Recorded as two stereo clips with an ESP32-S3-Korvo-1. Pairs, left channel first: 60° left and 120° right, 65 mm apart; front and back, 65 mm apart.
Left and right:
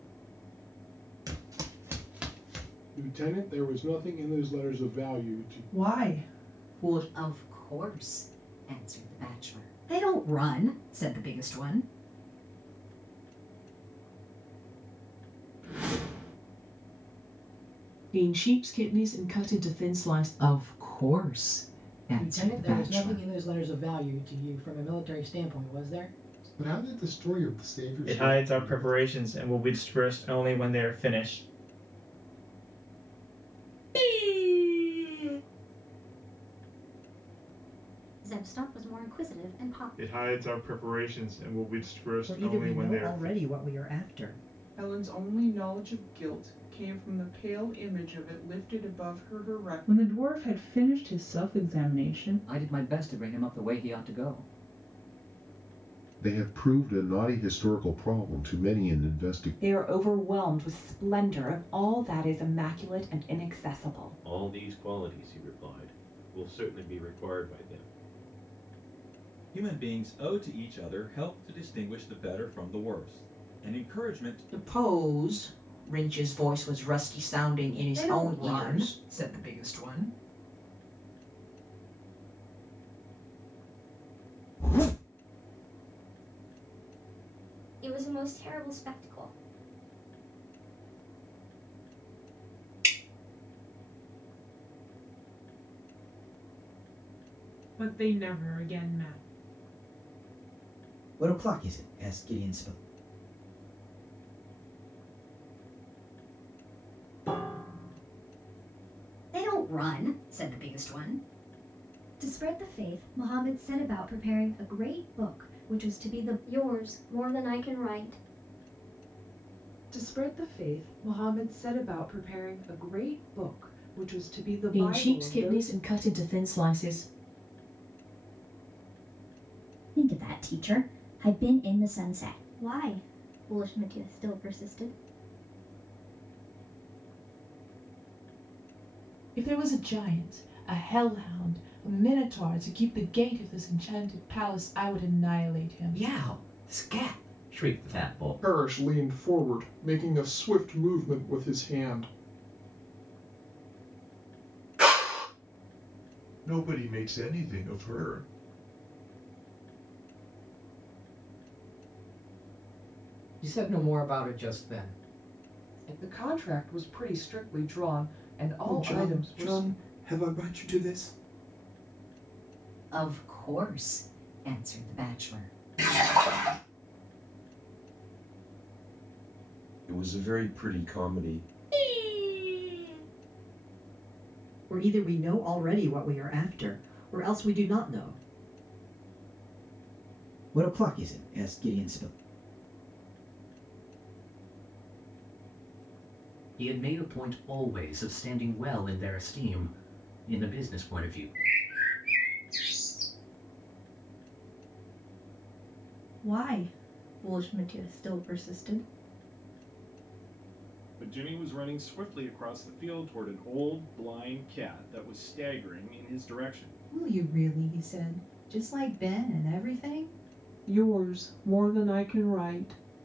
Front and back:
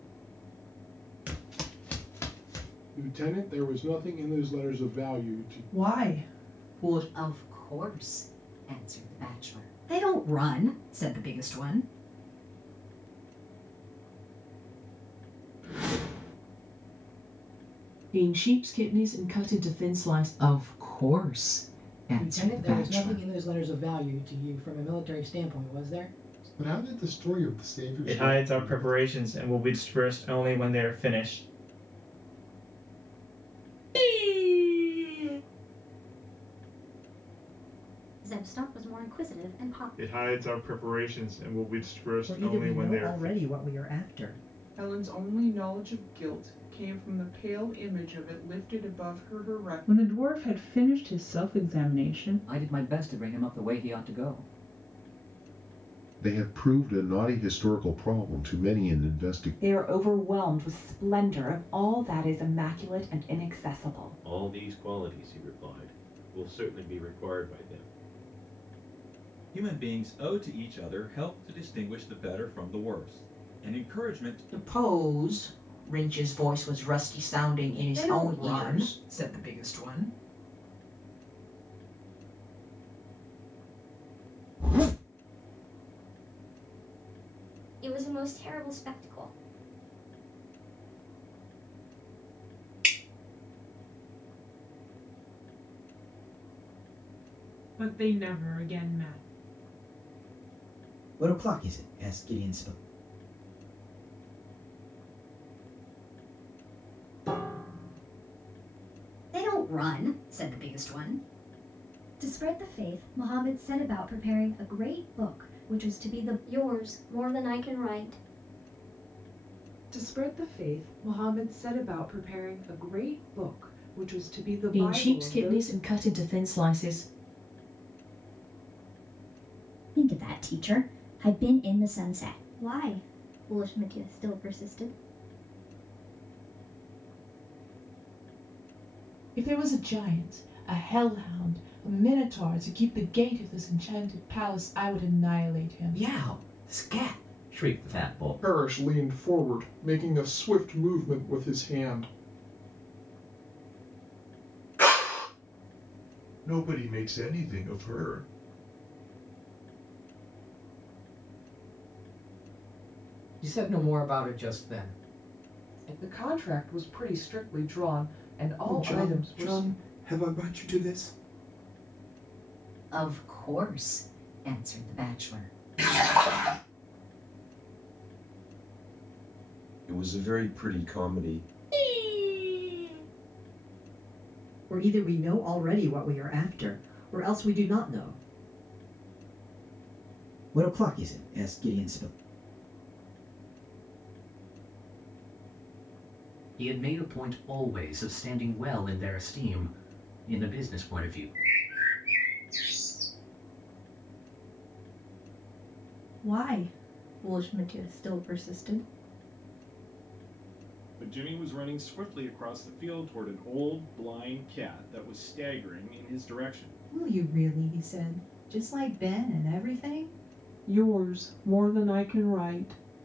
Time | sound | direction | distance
1.3 | footsteps | 115° right | 0.7 m
3.0 | a man speaking | 130° right | 1.3 m
5.7 | a woman speaking | 90° left | 1.6 m
7.1 | a woman speaking | 30° right | 1.1 m
9.9 | a woman speaking | 100° left | 1.6 m
15.6 | a whoosh | 140° right | 0.7 m
18.1 | a woman speaking | 145° left | 1.4 m
20.4 | a woman speaking | 90° left | 1.6 m
22.2 | a man speaking | 155° right | 1.2 m
26.6 | a man speaking | 20° right | 1.8 m
28.1 | a man speaking | 120° left | 1.4 m
34.0 | singing | 60° left | 1.4 m
38.2 | a woman speaking | 150° left | 1.1 m
40.0 | a man speaking | 155° right | 2 m
42.3 | a man speaking | 40° right | 1.5 m
44.8 | a woman speaking | 175° right | 2.0 m
49.9 | a woman speaking | 125° right | 2.0 m
52.5 | a man speaking | 155° left | 1.5 m
56.2 | a man speaking | 110° left | 1.3 m
59.6 | a woman speaking | 170° left | 1.5 m
64.2 | a man speaking | 120° left | 1.2 m
69.5 | a man speaking | 110° left | 1.4 m
74.5 | a woman speaking | 30° right | 1.2 m
78.0 | a woman speaking | 70° right | 1.6 m
84.6 | a zipper | 115° left | 0.6 m
87.8 | a woman speaking | 95° right | 1.5 m
92.8 | dripping | 120° right | 2 m
97.8 | a woman speaking | 130° left | 1.6 m
101.2 | a man speaking | 160° right | 1.9 m
107.3 | a piano | 75° left | 2.0 m
109.3 | a woman speaking | 85° left | 1.7 m
112.2 | a woman speaking | 165° right | 1.5 m
116.5 | a woman speaking | 70° left | 1.2 m
119.9 | a woman speaking | 125° left | 1.2 m
124.7 | a woman speaking | 110° left | 1.2 m
130.0 | a woman speaking | 105° right | 1.8 m
132.6 | a woman speaking | 30° left | 1.6 m
139.4 | a woman speaking | 170° left | 2 m
145.9 | a man speaking | 30° right | 1.4 m
148.4 | a woman speaking | 40° right | 1.2 m
154.8 | breathing | 45° right | 0.8 m
156.4 | a man speaking | 30° right | 1.8 m
163.4 | a man speaking | 100° left | 1.6 m
166.0 | a woman speaking | 20° right | 1.4 m
168.7 | a man speaking | 45° right | 1.2 m
172.9 | a woman speaking | 130° right | 1.7 m
175.8 | a splash | 115° right | 1.5 m
179.9 | a man speaking | 120° right | 1.6 m
181.7 | singing | 170° right | 1.7 m
184.7 | a man speaking | 155° right | 1.5 m
190.5 | a man speaking | straight behind | 1.9 m
196.6 | a man speaking | 60° left | 1.6 m
201.3 | a bird | 160° left | 0.9 m
206.2 | a woman speaking | 15° left | 1.2 m
211.0 | a man speaking | 130° right | 1.1 m
216.9 | a woman speaking | 140° left | 1.2 m
220.7 | a woman speaking | 150° left | 1.6 m